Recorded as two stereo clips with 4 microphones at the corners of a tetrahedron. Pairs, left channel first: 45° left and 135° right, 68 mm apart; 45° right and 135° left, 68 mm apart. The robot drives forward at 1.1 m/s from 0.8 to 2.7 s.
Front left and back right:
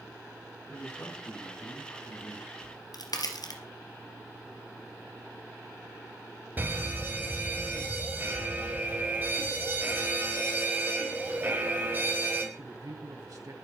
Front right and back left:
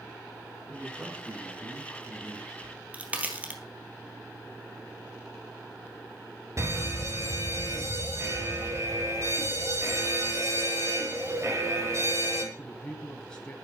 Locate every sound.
0.7 s a man speaking: 75° left, 4.5 m; by 2.5 s 100° left, 4.5 m
2.6 s a crack: 65° left, 2.5 m; by 3.6 s 70° left, 2.5 m
6.6 s a fire alarm: 170° left, 4 m
12.5 s a man speaking: 120° right, 2.5 m